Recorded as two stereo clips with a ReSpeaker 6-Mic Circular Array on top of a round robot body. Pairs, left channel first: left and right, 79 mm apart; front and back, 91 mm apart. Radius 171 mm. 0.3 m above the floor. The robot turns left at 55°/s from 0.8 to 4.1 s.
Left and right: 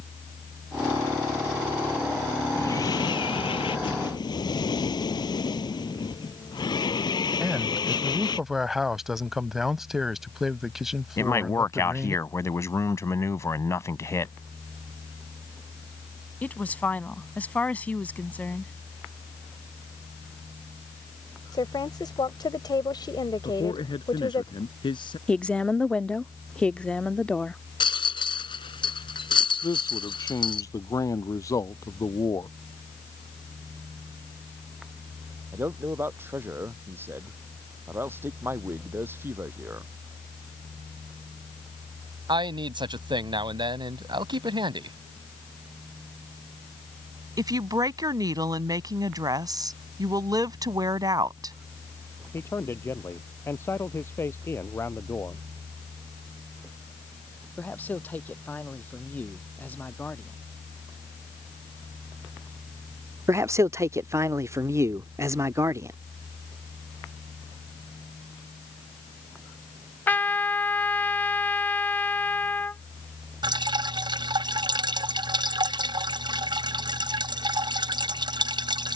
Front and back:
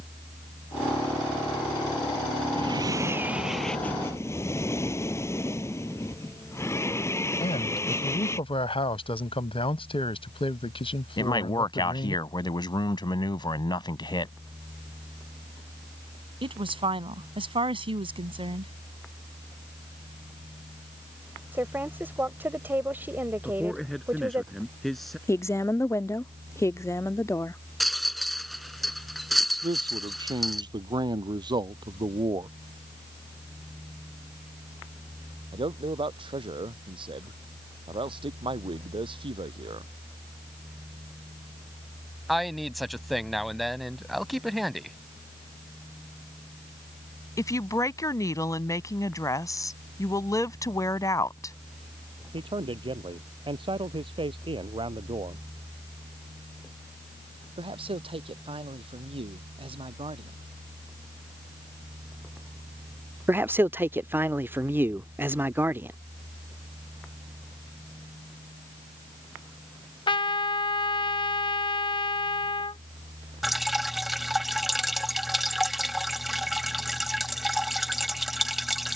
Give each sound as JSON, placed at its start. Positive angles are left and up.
{"t": 2.5, "sound": "breathing", "azimuth_deg": 150}
{"t": 7.4, "sound": "a man speaking", "azimuth_deg": -5}
{"t": 11.2, "sound": "a man speaking", "azimuth_deg": 40}
{"t": 16.4, "sound": "a woman speaking", "azimuth_deg": 165}
{"t": 21.5, "sound": "a woman speaking", "azimuth_deg": 115}
{"t": 23.4, "sound": "a man speaking", "azimuth_deg": 90}
{"t": 25.3, "sound": "a woman speaking", "azimuth_deg": 25}
{"t": 27.8, "sound": "a rattle", "azimuth_deg": 90}
{"t": 29.6, "sound": "a man speaking", "azimuth_deg": 140}
{"t": 35.5, "sound": "a man speaking", "azimuth_deg": -150}
{"t": 42.3, "sound": "a man speaking", "azimuth_deg": -90}
{"t": 47.4, "sound": "a woman speaking", "azimuth_deg": -50}
{"t": 52.3, "sound": "a man speaking", "azimuth_deg": 155}
{"t": 57.6, "sound": "a man speaking", "azimuth_deg": 160}
{"t": 63.3, "sound": "a man speaking", "azimuth_deg": -120}
{"t": 70.1, "sound": "a trumpet", "azimuth_deg": 25}
{"t": 73.4, "sound": "dripping", "azimuth_deg": -90}